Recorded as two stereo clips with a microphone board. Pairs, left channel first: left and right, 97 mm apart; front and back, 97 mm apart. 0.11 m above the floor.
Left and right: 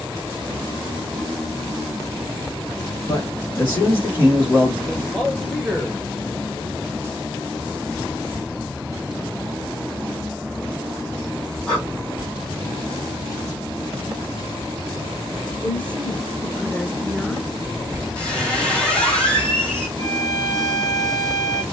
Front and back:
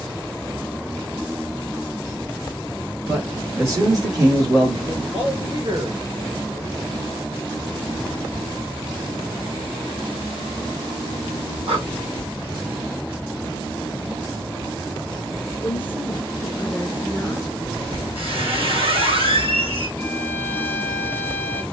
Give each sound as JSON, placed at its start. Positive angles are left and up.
{"t": 3.1, "sound": "a man speaking", "azimuth_deg": 115, "distance_m": 1.7}
{"t": 4.9, "sound": "a man speaking", "azimuth_deg": 180, "distance_m": 1.9}
{"t": 11.7, "sound": "breathing", "azimuth_deg": 175, "distance_m": 1.9}
{"t": 15.6, "sound": "a woman speaking", "azimuth_deg": 30, "distance_m": 1.2}
{"t": 17.9, "sound": "a squeak", "azimuth_deg": 170, "distance_m": 1.9}
{"t": 20.0, "sound": "a violin", "azimuth_deg": 55, "distance_m": 0.6}